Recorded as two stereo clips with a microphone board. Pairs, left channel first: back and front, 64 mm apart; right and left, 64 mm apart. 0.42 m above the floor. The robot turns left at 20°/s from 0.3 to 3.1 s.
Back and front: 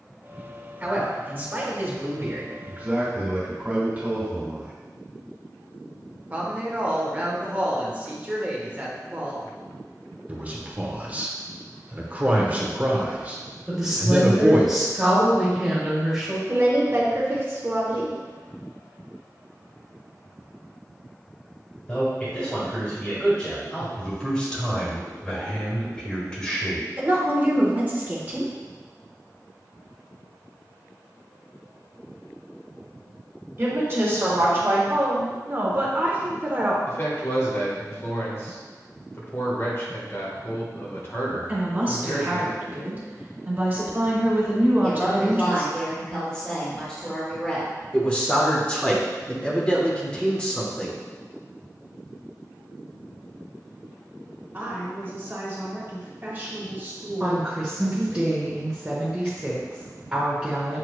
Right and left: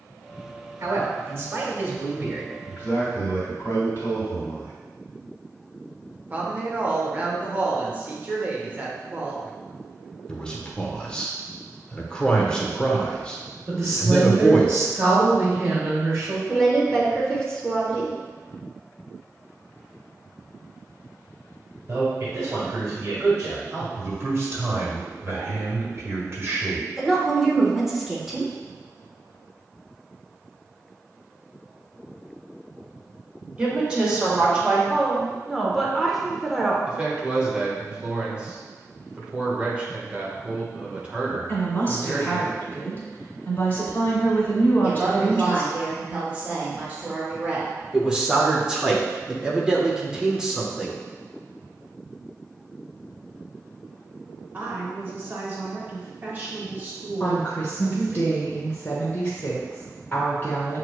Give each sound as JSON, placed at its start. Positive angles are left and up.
{"t": 0.8, "sound": "a man speaking", "azimuth_deg": 60, "distance_m": 1.6}
{"t": 2.7, "sound": "a man speaking", "azimuth_deg": -50, "distance_m": 2.0}
{"t": 6.3, "sound": "a woman speaking", "azimuth_deg": 50, "distance_m": 0.9}
{"t": 10.3, "sound": "a man speaking", "azimuth_deg": -30, "distance_m": 0.8}
{"t": 13.7, "sound": "a woman speaking", "azimuth_deg": 90, "distance_m": 1.6}
{"t": 16.4, "sound": "a woman speaking", "azimuth_deg": -20, "distance_m": 0.9}
{"t": 21.9, "sound": "a man speaking", "azimuth_deg": 120, "distance_m": 1.9}
{"t": 24.0, "sound": "a man speaking", "azimuth_deg": 110, "distance_m": 1.7}
{"t": 27.0, "sound": "a woman speaking", "azimuth_deg": 15, "distance_m": 1.0}
{"t": 33.6, "sound": "a woman speaking", "azimuth_deg": 25, "distance_m": 1.5}
{"t": 34.9, "sound": "a woman speaking", "azimuth_deg": 0, "distance_m": 0.8}
{"t": 36.9, "sound": "a man speaking", "azimuth_deg": 155, "distance_m": 1.1}
{"t": 41.5, "sound": "a woman speaking", "azimuth_deg": -50, "distance_m": 2.0}
{"t": 44.8, "sound": "a woman speaking", "azimuth_deg": 115, "distance_m": 1.2}
{"t": 47.9, "sound": "a man speaking", "azimuth_deg": 140, "distance_m": 0.9}
{"t": 54.5, "sound": "a woman speaking", "azimuth_deg": 45, "distance_m": 1.6}
{"t": 57.2, "sound": "a woman speaking", "azimuth_deg": -65, "distance_m": 1.0}